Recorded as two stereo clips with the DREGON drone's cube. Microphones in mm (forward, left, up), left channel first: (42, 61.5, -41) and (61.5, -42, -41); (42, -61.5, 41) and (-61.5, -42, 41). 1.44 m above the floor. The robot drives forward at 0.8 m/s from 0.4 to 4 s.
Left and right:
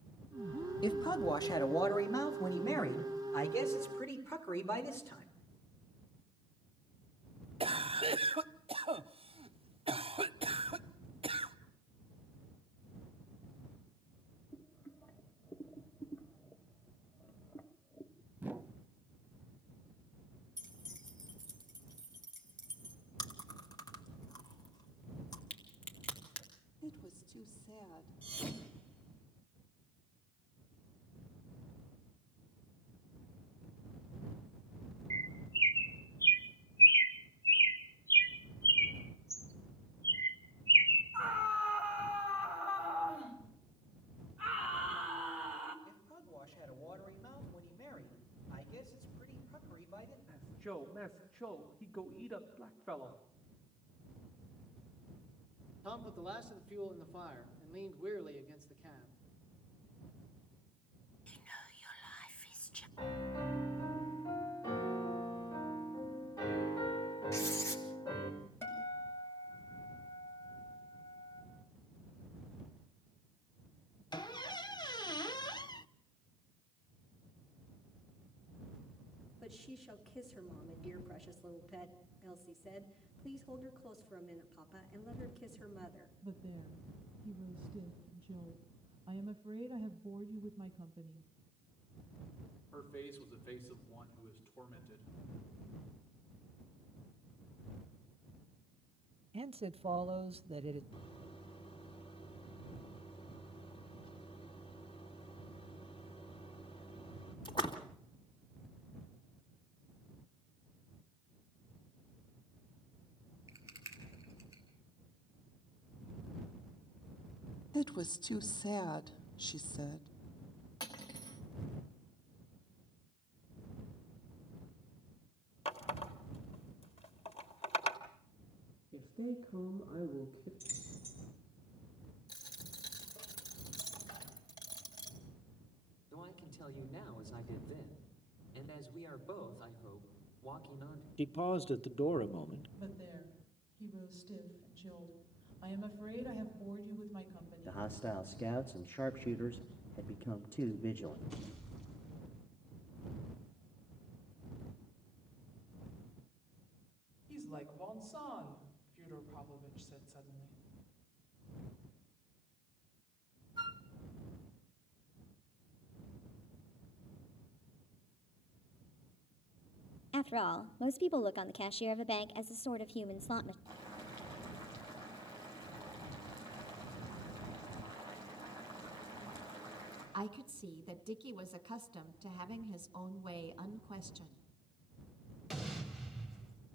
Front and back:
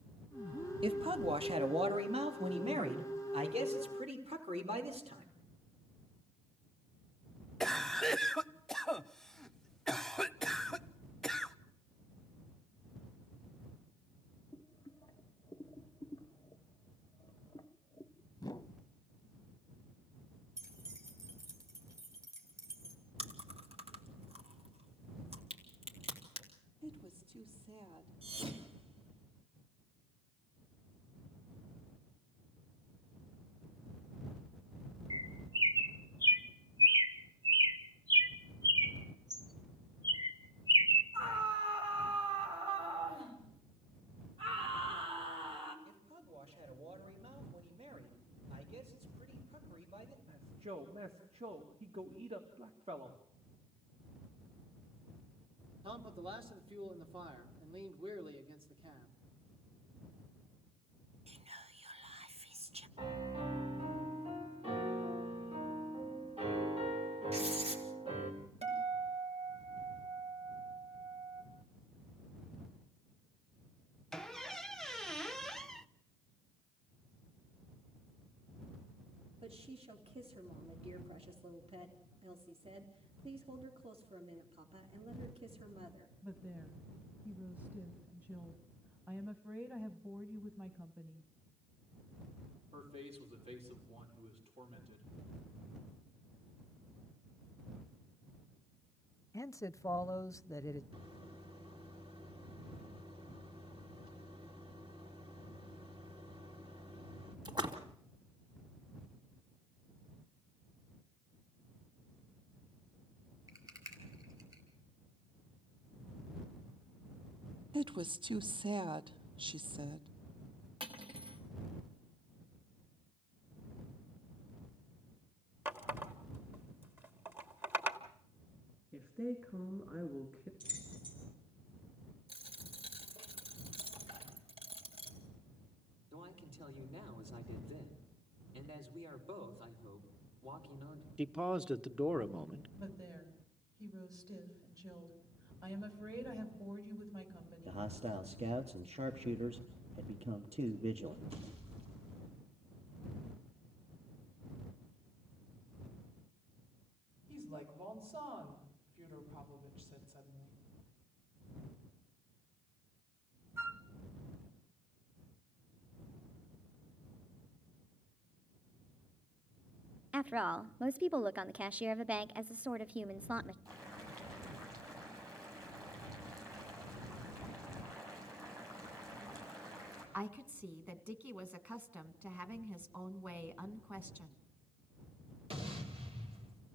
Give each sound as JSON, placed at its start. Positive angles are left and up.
{"t": 0.8, "sound": "a man speaking", "azimuth_deg": 140, "distance_m": 1.6}
{"t": 7.6, "sound": "a cough", "azimuth_deg": -95, "distance_m": 0.7}
{"t": 14.5, "sound": "boiling", "azimuth_deg": 35, "distance_m": 0.7}
{"t": 18.4, "sound": "a whoosh", "azimuth_deg": -10, "distance_m": 0.6}
{"t": 20.6, "sound": "keys jangling", "azimuth_deg": -130, "distance_m": 3.5}
{"t": 23.2, "sound": "chewing", "azimuth_deg": 150, "distance_m": 2.0}
{"t": 25.5, "sound": "a crack", "azimuth_deg": 180, "distance_m": 3.5}
{"t": 26.8, "sound": "a woman speaking", "azimuth_deg": 140, "distance_m": 3.0}
{"t": 28.2, "sound": "a thud", "azimuth_deg": 175, "distance_m": 3.0}
{"t": 35.1, "sound": "a bird", "azimuth_deg": 150, "distance_m": 1.3}
{"t": 41.1, "sound": "a scream", "azimuth_deg": -155, "distance_m": 7.0}
{"t": 45.9, "sound": "a man speaking", "azimuth_deg": 155, "distance_m": 5.0}
{"t": 50.3, "sound": "a man speaking", "azimuth_deg": -175, "distance_m": 2.5}
{"t": 55.8, "sound": "a man speaking", "azimuth_deg": -160, "distance_m": 3.0}
{"t": 61.3, "sound": "whispering", "azimuth_deg": 180, "distance_m": 1.0}
{"t": 63.0, "sound": "a piano", "azimuth_deg": 155, "distance_m": 5.0}
{"t": 67.3, "sound": "writing", "azimuth_deg": 165, "distance_m": 3.5}
{"t": 68.6, "sound": "a guitar", "azimuth_deg": 170, "distance_m": 6.5}
{"t": 74.1, "sound": "a squeak", "azimuth_deg": 75, "distance_m": 0.7}
{"t": 79.4, "sound": "a woman speaking", "azimuth_deg": -170, "distance_m": 3.0}
{"t": 86.2, "sound": "a woman speaking", "azimuth_deg": -115, "distance_m": 1.3}
{"t": 92.7, "sound": "a man speaking", "azimuth_deg": 170, "distance_m": 5.5}
{"t": 99.3, "sound": "a man speaking", "azimuth_deg": -70, "distance_m": 0.5}
{"t": 100.9, "sound": "a microwave", "azimuth_deg": 135, "distance_m": 3.0}
{"t": 107.5, "sound": "a splash", "azimuth_deg": 135, "distance_m": 2.5}
{"t": 113.5, "sound": "a rattle", "azimuth_deg": -140, "distance_m": 5.0}
{"t": 117.7, "sound": "a woman speaking", "azimuth_deg": 140, "distance_m": 0.7}
{"t": 120.8, "sound": "cutlery clinking", "azimuth_deg": 145, "distance_m": 1.9}
{"t": 125.7, "sound": "a running tap", "azimuth_deg": 100, "distance_m": 1.8}
{"t": 128.9, "sound": "a woman speaking", "azimuth_deg": -115, "distance_m": 2.5}
{"t": 130.6, "sound": "keys jangling", "azimuth_deg": -145, "distance_m": 7.5}
{"t": 132.3, "sound": "a dropped coin", "azimuth_deg": 150, "distance_m": 3.0}
{"t": 136.1, "sound": "a man speaking", "azimuth_deg": 145, "distance_m": 5.0}
{"t": 141.2, "sound": "a man speaking", "azimuth_deg": 90, "distance_m": 0.9}
{"t": 142.8, "sound": "a woman speaking", "azimuth_deg": -135, "distance_m": 5.5}
{"t": 147.7, "sound": "a man speaking", "azimuth_deg": 170, "distance_m": 1.2}
{"t": 151.3, "sound": "a pop", "azimuth_deg": -170, "distance_m": 9.0}
{"t": 157.3, "sound": "a woman speaking", "azimuth_deg": -170, "distance_m": 7.5}
{"t": 163.6, "sound": "a flute", "azimuth_deg": -125, "distance_m": 0.8}
{"t": 170.1, "sound": "a woman speaking", "azimuth_deg": 95, "distance_m": 0.6}
{"t": 173.7, "sound": "boiling", "azimuth_deg": -135, "distance_m": 8.5}
{"t": 180.1, "sound": "a woman speaking", "azimuth_deg": -115, "distance_m": 2.0}
{"t": 185.5, "sound": "an explosion", "azimuth_deg": -165, "distance_m": 3.5}